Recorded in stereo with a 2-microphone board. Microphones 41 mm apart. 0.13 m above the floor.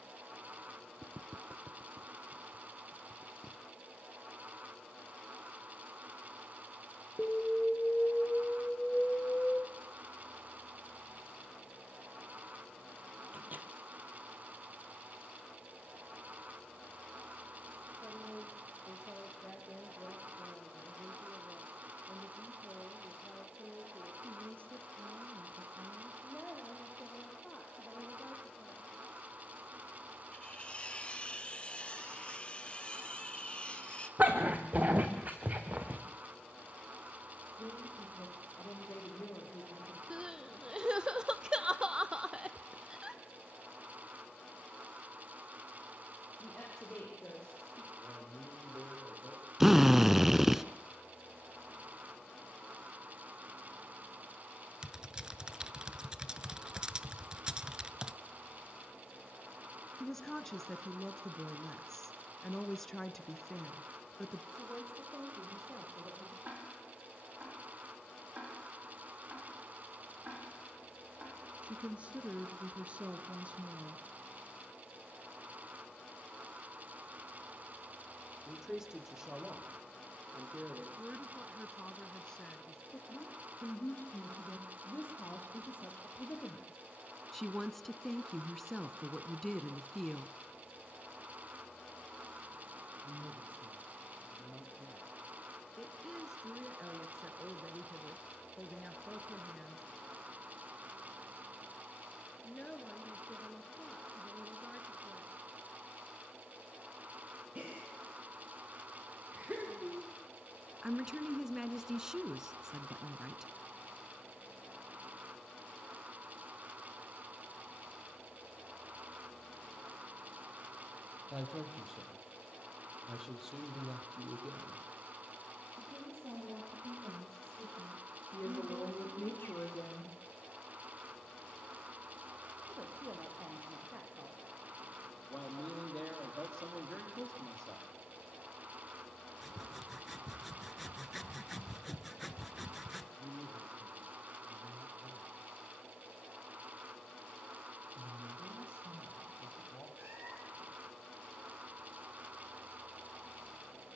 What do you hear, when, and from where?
1.0 s footsteps: 45° right (ahead or behind), 0.6 m; by 3.6 s 20° right (ahead or behind), 2 m
7.2 s an alarm: 20° left (ahead or behind), 2 m
13.3 s a microwave: 50° right (ahead or behind), 2.5 m
18.0 s a woman speaking: 15° right (ahead or behind), 5.5 m
24.2 s a woman speaking: 60° right (ahead or behind), 3 m
26.2 s a woman speaking: 10° left (ahead or behind), 5 m
30.3 s cutlery clinking: 30° left (ahead or behind), 1.7 m
34.2 s a dog barking: 40° right (ahead or behind), 3.5 m
37.6 s a woman speaking: 55° left (ahead or behind), 9 m
40.1 s crying: 25° right (ahead or behind), 1.2 m
46.4 s a woman speaking: 20° left (ahead or behind), 8 m
48.0 s a man speaking: 35° left (ahead or behind), 8.5 m
49.6 s a drill: 10° right (ahead or behind), 1.0 m
54.8 s typing on a keyboard: 20° right (ahead or behind), 1.1 m
60.0 s a woman speaking: 10° left (ahead or behind), 1.8 m
64.5 s a woman speaking: 10° left (ahead or behind), 7.5 m
66.5 s ticking: 40° right (ahead or behind), 6.5 m
71.6 s a woman speaking: 30° right (ahead or behind), 2.5 m
78.5 s a man speaking: 15° right (ahead or behind), 5 m
81.0 s a woman speaking: 15° left (ahead or behind), 1.3 m
82.9 s a woman speaking: 65° left (ahead or behind), 4.5 m
87.3 s a woman speaking: 5° left (ahead or behind), 1.1 m
93.0 s a man speaking: 40° right (ahead or behind), 7 m
95.8 s a woman speaking: 10° right (ahead or behind), 1.7 m
102.4 s a woman speaking: 20° left (ahead or behind), 2.5 m
107.5 s a gasp: 35° right (ahead or behind), 8 m
110.8 s a woman speaking: 15° right (ahead or behind), 1.1 m
121.3 s a man speaking: 15° right (ahead or behind), 4.5 m
125.8 s a woman speaking: 75° right (ahead or behind), 8.5 m
128.3 s a woman speaking: 60° left (ahead or behind), 8 m
132.7 s a woman speaking: 40° right (ahead or behind), 5.5 m
135.3 s a man speaking: 20° left (ahead or behind), 5.5 m
139.4 s sawing: centre (ahead or behind), 1.8 m
143.2 s a man speaking: 55° right (ahead or behind), 8.5 m
147.9 s a man speaking: 80° left, 8 m
150.0 s a cat meowing: 80° right, 8.5 m